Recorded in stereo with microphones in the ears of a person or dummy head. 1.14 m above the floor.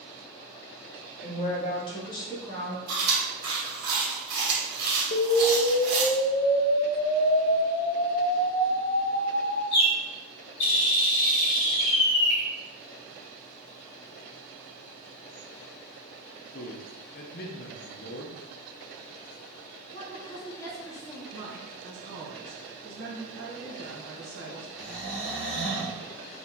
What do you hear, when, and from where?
1.2 s a woman speaking: 35° left (ahead or behind), 1.9 m; by 2.8 s 15° left (ahead or behind), 1.3 m
2.9 s chewing: 60° right (ahead or behind), 1.6 m
5.1 s an explosion: 40° left (ahead or behind), 0.5 m
9.7 s a bird: 55° left (ahead or behind), 1.4 m
16.5 s a man speaking: 50° left (ahead or behind), 0.6 m
19.9 s a woman speaking: 15° left (ahead or behind), 0.5 m
21.3 s a woman speaking: 55° right (ahead or behind), 0.9 m
24.8 s snoring: 10° left (ahead or behind), 1.4 m